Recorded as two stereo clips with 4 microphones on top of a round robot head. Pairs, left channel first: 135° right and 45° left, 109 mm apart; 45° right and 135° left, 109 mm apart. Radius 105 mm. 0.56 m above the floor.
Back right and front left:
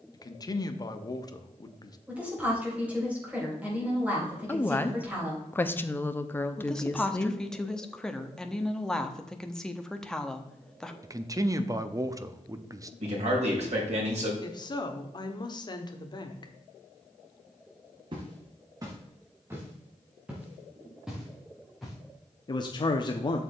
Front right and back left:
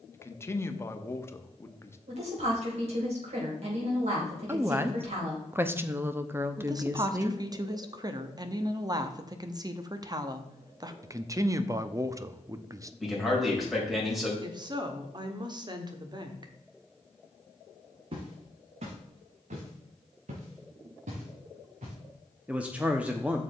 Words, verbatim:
Continue by water would be With this apostrophe to his critter, ending in a laugh if they A can see the what? tallow. questioned the little girl With this dubiously. apostrophe to his critter, ending in a laugh at the conceit of her tallow. The continue by water would be We can hardly expect any, so If so, I must send to the bank. It was charged at once.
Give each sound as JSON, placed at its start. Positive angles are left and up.
{"t": 0.1, "sound": "a man speaking", "azimuth_deg": -100, "distance_m": 1.0}
{"t": 2.1, "sound": "a woman speaking", "azimuth_deg": 125, "distance_m": 3.5}
{"t": 4.5, "sound": "a woman speaking", "azimuth_deg": 180, "distance_m": 0.8}
{"t": 6.6, "sound": "a woman speaking", "azimuth_deg": 145, "distance_m": 1.0}
{"t": 11.0, "sound": "a man speaking", "azimuth_deg": 90, "distance_m": 0.8}
{"t": 13.0, "sound": "a man speaking", "azimuth_deg": 45, "distance_m": 3.5}
{"t": 14.4, "sound": "a woman speaking", "azimuth_deg": 180, "distance_m": 1.3}
{"t": 18.1, "sound": "footsteps", "azimuth_deg": 95, "distance_m": 2.0}
{"t": 22.5, "sound": "a man speaking", "azimuth_deg": -150, "distance_m": 0.8}